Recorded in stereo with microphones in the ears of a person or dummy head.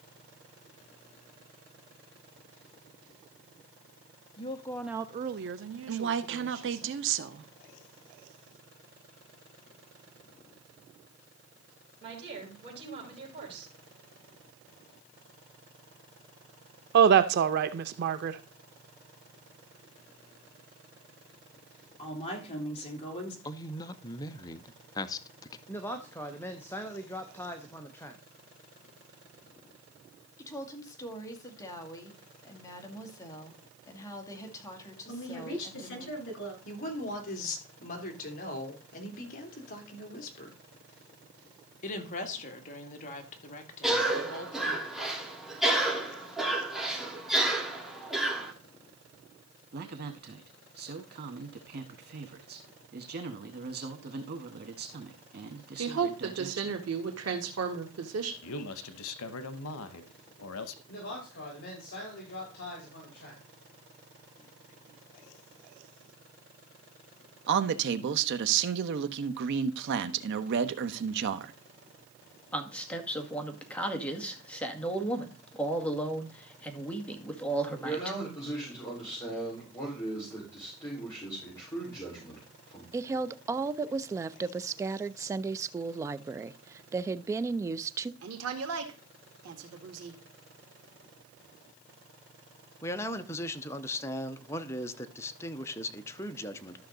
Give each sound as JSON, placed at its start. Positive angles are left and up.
{"t": 4.4, "sound": "a woman speaking", "side_deg": 30, "distance_m": 0.9}
{"t": 5.9, "sound": "a woman speaking", "side_deg": -60, "distance_m": 1.0}
{"t": 12.0, "sound": "a woman speaking", "side_deg": -35, "distance_m": 5.0}
{"t": 16.9, "sound": "a woman speaking", "side_deg": -55, "distance_m": 0.7}
{"t": 22.0, "sound": "a woman speaking", "side_deg": 35, "distance_m": 3.5}
{"t": 23.4, "sound": "a man speaking", "side_deg": 20, "distance_m": 0.6}
{"t": 25.7, "sound": "a man speaking", "side_deg": 15, "distance_m": 0.8}
{"t": 30.4, "sound": "a woman speaking", "side_deg": 20, "distance_m": 2.0}
{"t": 35.1, "sound": "a woman speaking", "side_deg": 65, "distance_m": 9.0}
{"t": 36.6, "sound": "a woman speaking", "side_deg": 45, "distance_m": 3.0}
{"t": 41.8, "sound": "a woman speaking", "side_deg": 45, "distance_m": 2.0}
{"t": 43.8, "sound": "a cough", "side_deg": -5, "distance_m": 3.5}
{"t": 49.7, "sound": "a man speaking", "side_deg": -50, "distance_m": 1.5}
{"t": 55.8, "sound": "a woman speaking", "side_deg": -75, "distance_m": 1.6}
{"t": 58.4, "sound": "a man speaking", "side_deg": 70, "distance_m": 0.8}
{"t": 60.9, "sound": "a man speaking", "side_deg": 55, "distance_m": 3.5}
{"t": 67.5, "sound": "a man speaking", "side_deg": -65, "distance_m": 1.0}
{"t": 72.5, "sound": "a man speaking", "side_deg": 5, "distance_m": 1.9}
{"t": 77.8, "sound": "a man speaking", "side_deg": 15, "distance_m": 4.0}
{"t": 82.9, "sound": "a woman speaking", "side_deg": -15, "distance_m": 0.5}
{"t": 88.2, "sound": "a woman speaking", "side_deg": -80, "distance_m": 1.8}
{"t": 92.8, "sound": "a man speaking", "side_deg": 15, "distance_m": 0.8}